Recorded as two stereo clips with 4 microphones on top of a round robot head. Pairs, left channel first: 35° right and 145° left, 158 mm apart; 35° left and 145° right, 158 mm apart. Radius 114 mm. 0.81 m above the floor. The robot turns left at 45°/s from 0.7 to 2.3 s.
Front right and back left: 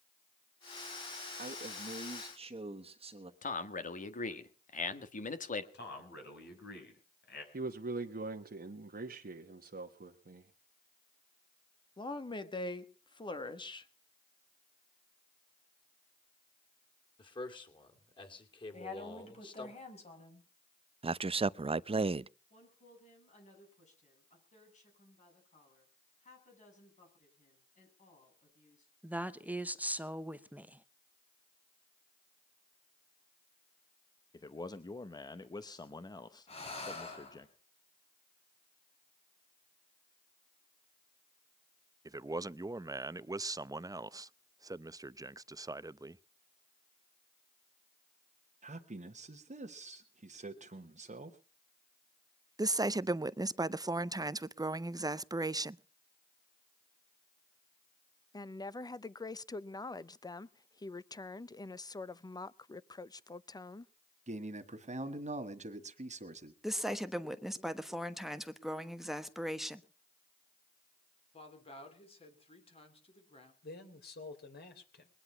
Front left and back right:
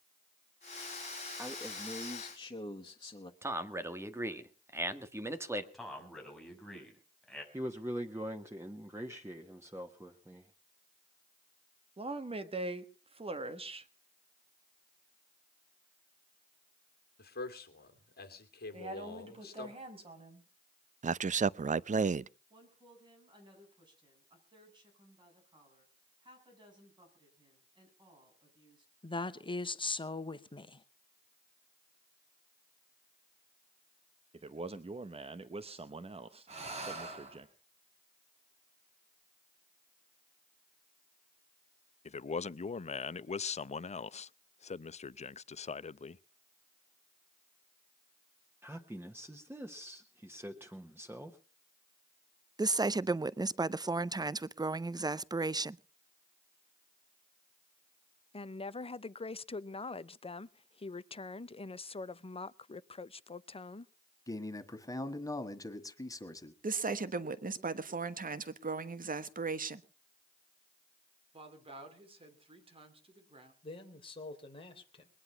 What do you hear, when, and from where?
1.4 s a man speaking: 140° left, 1.3 m; by 3.3 s 100° left, 1.3 m
3.4 s a man speaking: 70° right, 1.8 m
5.7 s a man speaking: 50° right, 6 m
7.5 s a man speaking: 145° left, 1.2 m
12.0 s a woman speaking: 95° right, 1.7 m
17.2 s a man speaking: 20° left, 2.5 m
18.7 s a woman speaking: 90° right, 4.5 m
21.0 s a man speaking: 170° right, 0.5 m
22.5 s a woman speaking: 80° right, 7.5 m
29.0 s a woman speaking: 70° left, 1.1 m
34.3 s a man speaking: 100° right, 0.8 m
36.5 s breathing: 90° right, 3.5 m
42.0 s a man speaking: 80° left, 0.6 m
48.6 s a man speaking: 145° left, 1.4 m
52.6 s a woman speaking: straight behind, 0.6 m
58.3 s a woman speaking: 15° left, 0.8 m
64.3 s a man speaking: 105° left, 1.8 m
66.6 s a woman speaking: 130° right, 1.3 m
71.3 s a woman speaking: 90° right, 3.5 m
73.6 s a man speaking: 20° right, 3.5 m